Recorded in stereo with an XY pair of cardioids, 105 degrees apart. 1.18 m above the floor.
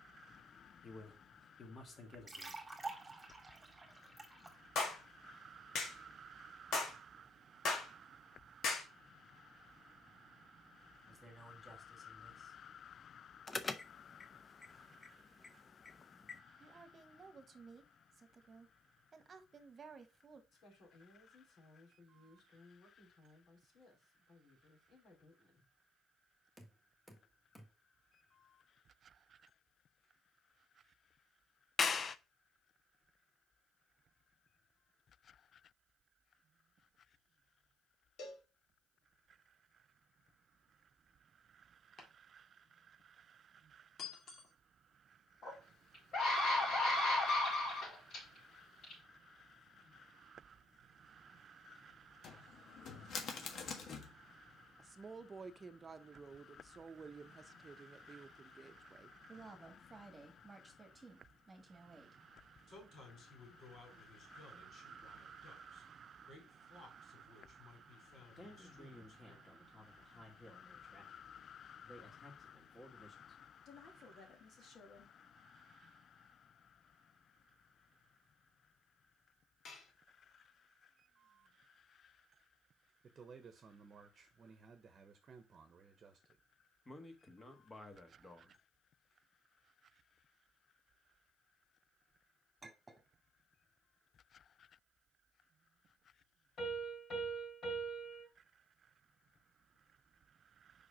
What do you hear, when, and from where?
0.8 s a man speaking: 30° left, 2.5 m; by 2.6 s 55° left, 2.5 m
2.3 s a splash: 15° right, 1.9 m
4.8 s a clap: 65° left, 2.0 m
11.1 s a man speaking: 5° right, 3 m
13.5 s an alarm: 25° left, 0.7 m
16.6 s a woman speaking: 40° right, 1.2 m
20.5 s a woman speaking: 65° left, 3 m
26.6 s knocking: straight ahead, 1.5 m
31.8 s a clap: 40° left, 0.5 m
38.2 s a cowbell: 70° left, 2 m
42.0 s chopping: 40° left, 2 m
44.0 s breaking glass: 55° left, 1.9 m
45.4 s a scream: 65° left, 4 m
52.2 s a cupboard door: 60° left, 1.4 m
54.8 s a woman speaking: 30° right, 0.8 m
59.3 s a woman speaking: 25° right, 1.5 m
62.7 s a man speaking: 60° left, 4.5 m
68.4 s a man speaking: 20° left, 2 m
73.7 s a woman speaking: 55° left, 2.5 m
79.7 s dishes clattering: 60° left, 1.6 m
83.0 s a man speaking: 45° right, 1.0 m
86.8 s a man speaking: 20° left, 1.4 m
92.6 s a clink: 15° right, 1.9 m
96.6 s a piano: 60° left, 4.5 m